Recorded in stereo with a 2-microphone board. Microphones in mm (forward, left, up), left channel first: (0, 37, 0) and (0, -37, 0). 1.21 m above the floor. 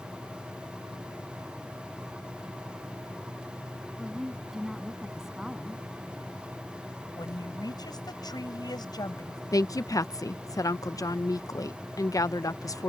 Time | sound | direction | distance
4.0 | a woman speaking | 5° right (ahead or behind) | ?
7.2 | a woman speaking | 65° left (ahead or behind) | ?
9.5 | a woman speaking | 50° left (ahead or behind) | ?